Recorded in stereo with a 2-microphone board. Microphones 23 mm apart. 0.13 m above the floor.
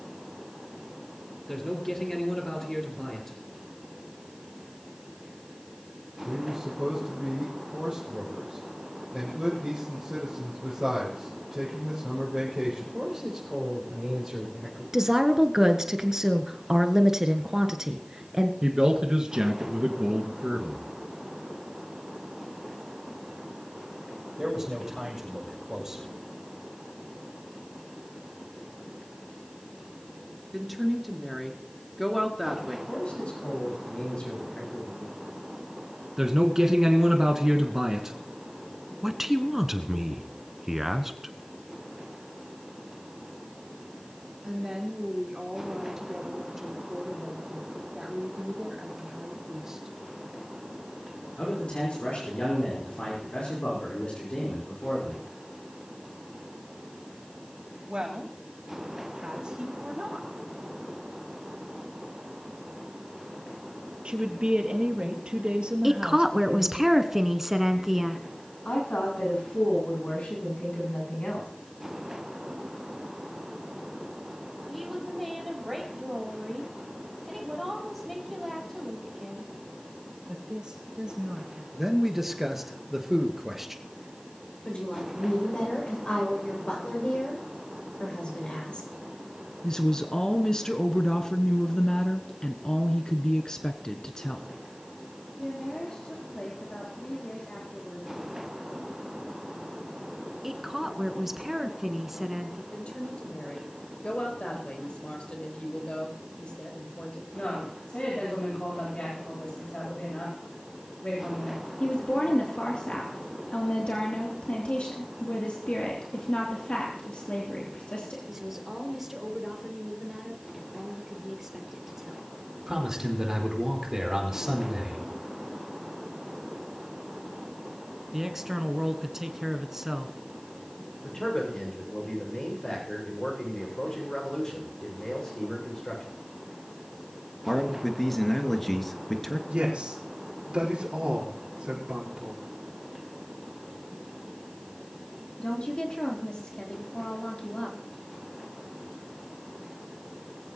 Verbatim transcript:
There's no getting anyone about here to buy it. We were supposed to be horse growers and good, decent citizens besides, taking the summer vacation. Of course it's cold, I answered. Desirable goods to consume are limited in quantity, and he belted his jacket with a gold girdle. There was no time to look closer. Then turning to Mary, go out that way. Of course it's cold, he answered. There's no getting anyone about here to buy it. What do you want of me? He asked. And then will we all ride together to the court of Edfu, that we be there at the high feast. Out of the tents rushed the young men to find Professor Bumper and Mister Damon before them. Well, has he or not? She would be at any rate two days in the it house. It caught where it was paraffiny, said Anthea. I thought that a fool would worship and think of nothing else. He was a man of great drollery, and it would almost make you laugh to look at him. But this does not happen. Then we discussed the food question. Would you like me better if I were your butler, dear? Her husband asked. This was all Mister Oberdoffer knew of the matter, and all he could be expected to tell. Their marriage took place about three years afterwards. It caught where it was paraffiny, said Anthony. Then turning to Mary, go out that way, Miss Marston, if you will go, he said, and pointed. No, say a gentleman called on Jack always within a wait one minute. He was born in the far south, on the Darno plantation, where the spirit, if not the fact, of slavery persisted. This was all Mister Oberdoffer knew of the matter, and all he could be expected to tell. Promised him that I would walk there on a Sunday. The external world could take care of itself. The turbine engine will be the main factor in working the approaching revolution in mail steamer construction. Armed with these analogies, we turn... Yes, that is all, said Bartol. Don't you get drunk, Missus Kelly, or I'll lock you up.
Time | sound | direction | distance
1.5 | a man speaking | 10° left (ahead or behind) | 3 m
6.2 | a man speaking | 10° right (ahead or behind) | 5.5 m
12.9 | a man speaking | 15° right (ahead or behind) | 4 m
14.9 | a woman speaking | 30° right (ahead or behind) | 1.4 m
18.6 | a man speaking | 40° right (ahead or behind) | 1.6 m
24.4 | a man speaking | 15° right (ahead or behind) | 7.5 m
30.5 | a woman speaking | 5° right (ahead or behind) | 2 m
32.9 | a man speaking | 60° left (ahead or behind) | 7.5 m
36.2 | a man speaking | 20° right (ahead or behind) | 1.4 m
39.0 | a man speaking | 15° right (ahead or behind) | 1.1 m
44.4 | a woman speaking | 25° right (ahead or behind) | 4.5 m
51.4 | a man speaking | 55° left (ahead or behind) | 5.5 m
57.9 | a woman speaking | 45° right (ahead or behind) | 7 m
64.0 | a woman speaking | 60° right (ahead or behind) | 2.5 m
65.8 | a woman speaking | 10° right (ahead or behind) | 1.1 m
68.7 | a woman speaking | 80° left | 9.5 m
74.7 | a woman speaking | centre (ahead or behind) | 6 m
80.3 | a woman speaking | 40° right (ahead or behind) | 6.5 m
81.7 | a man speaking | 15° right (ahead or behind) | 2.0 m
84.7 | a woman speaking | 45° left (ahead or behind) | 8 m
89.6 | a woman speaking | 35° left (ahead or behind) | 1.2 m
95.4 | a woman speaking | 50° left (ahead or behind) | 4.5 m
100.4 | a woman speaking | 15° right (ahead or behind) | 1.4 m
102.7 | a woman speaking | 55° left (ahead or behind) | 4.5 m
107.3 | a woman speaking | 60° left (ahead or behind) | 10 m
111.8 | a woman speaking | 60° left (ahead or behind) | 3 m
118.3 | a woman speaking | 10° right (ahead or behind) | 3 m
122.7 | a man speaking | 30° right (ahead or behind) | 4.5 m
128.1 | a man speaking | 15° right (ahead or behind) | 1.1 m
131.0 | a man speaking | 20° left (ahead or behind) | 7 m
137.5 | a man speaking | 5° left (ahead or behind) | 1.9 m
139.5 | a man speaking | 60° right (ahead or behind) | 4.5 m
145.4 | a woman speaking | 55° left (ahead or behind) | 4.5 m